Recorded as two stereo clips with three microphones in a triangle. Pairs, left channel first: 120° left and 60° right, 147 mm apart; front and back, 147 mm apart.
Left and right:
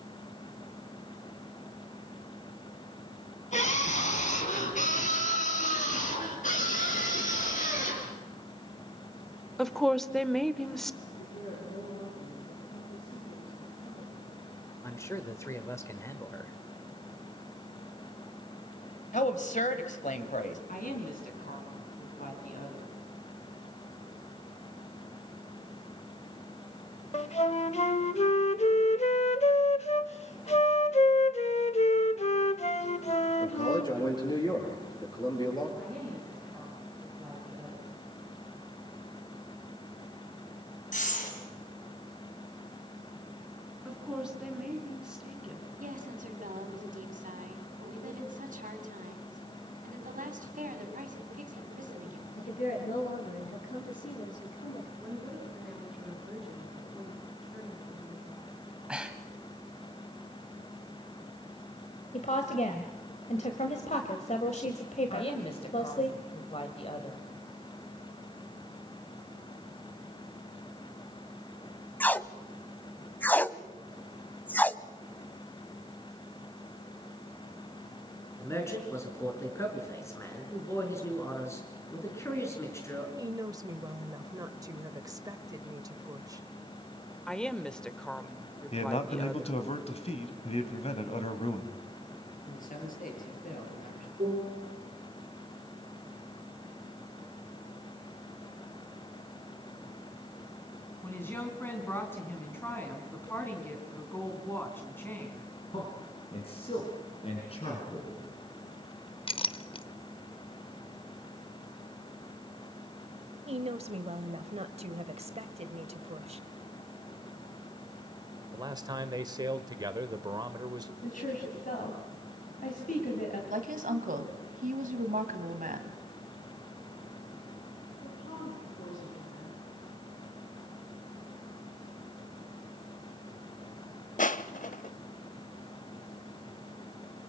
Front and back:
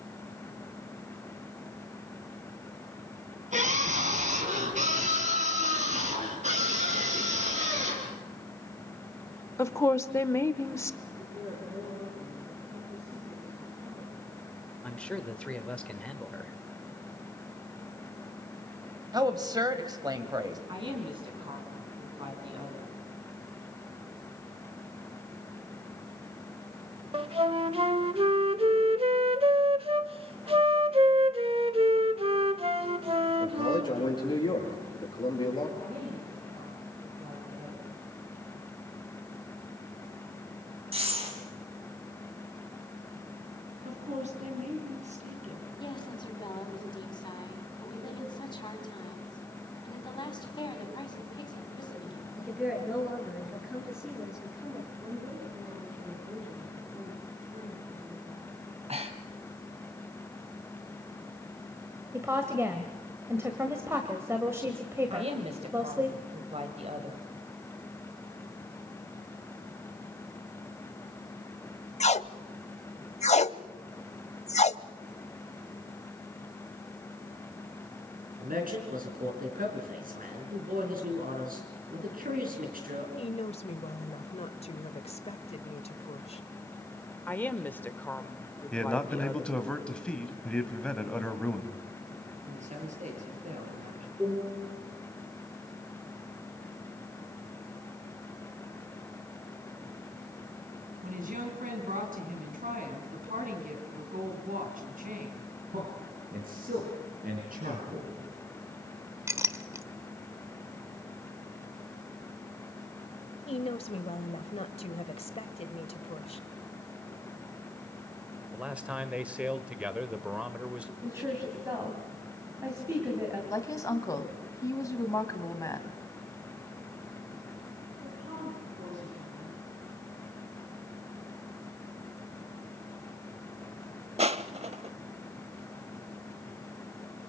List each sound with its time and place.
3.5 s a scream: 150° left, 3.5 m; by 8.1 s 145° left, 6.5 m
9.6 s a woman speaking: 35° left, 0.8 m
11.0 s a woman speaking: 110° left, 7 m
14.8 s a man speaking: 75° left, 1.3 m
19.1 s a woman speaking: 120° left, 1.9 m
20.7 s a woman speaking: 125° left, 4.5 m
27.1 s a flute: 140° left, 0.7 m
33.4 s a man speaking: 60° left, 6.5 m
35.8 s a woman speaking: 150° right, 7.5 m
40.9 s breathing: 135° left, 3.5 m
43.9 s a woman speaking: 145° right, 4 m
45.8 s a woman speaking: 55° right, 3 m
52.4 s a woman speaking: 95° left, 5 m
55.0 s a woman speaking: 150° right, 7 m
58.6 s breathing: 140° right, 2 m
62.1 s a woman speaking: 110° left, 1.5 m
65.1 s a woman speaking: 155° left, 1.9 m
72.0 s tape being pulled: 45° left, 0.6 m
78.4 s a man speaking: 170° right, 5 m
83.2 s a woman speaking: 5° right, 1.2 m
87.3 s a woman speaking: 50° left, 0.9 m
88.7 s a man speaking: 85° left, 1.8 m
92.4 s a man speaking: 145° left, 7 m
94.2 s a piano: 110° right, 7 m
101.0 s a woman speaking: 165° right, 4.5 m
105.7 s a man speaking: 170° left, 4 m
109.3 s a clink: 120° left, 0.6 m
113.5 s a woman speaking: 30° right, 1.4 m
118.5 s a man speaking: 105° right, 1.1 m
121.0 s a woman speaking: 110° left, 3 m
123.5 s a woman speaking: 65° right, 2 m
128.0 s a woman speaking: 150° left, 9 m
134.2 s crushing: 140° left, 0.6 m